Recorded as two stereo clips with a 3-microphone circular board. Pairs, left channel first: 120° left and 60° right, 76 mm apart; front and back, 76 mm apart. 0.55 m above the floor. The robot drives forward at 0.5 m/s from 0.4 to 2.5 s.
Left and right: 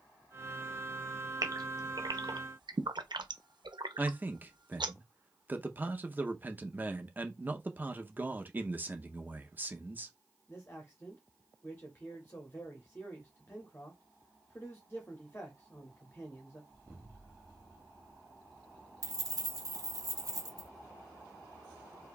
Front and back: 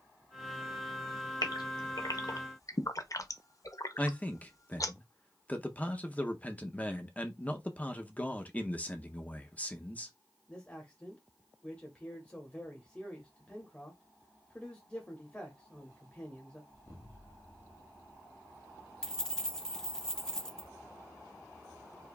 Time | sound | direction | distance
1.4 | a gasp | 20° right | 1.0 m
4.0 | a man speaking | 40° right | 0.6 m
10.5 | a man speaking | 65° left | 1.1 m
16.7 | an explosion | 5° left | 1.3 m
19.0 | keys jangling | 80° right | 0.7 m